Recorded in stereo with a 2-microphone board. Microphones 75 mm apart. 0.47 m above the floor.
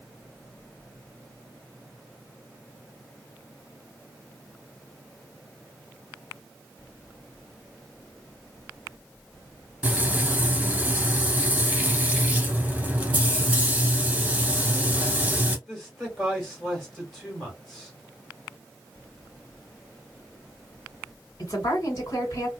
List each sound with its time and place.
9.8 s frying: 20° right (ahead or behind), 1.1 m
15.7 s a man speaking: 5° left (ahead or behind), 1.5 m
21.4 s a woman speaking: 50° left (ahead or behind), 2.0 m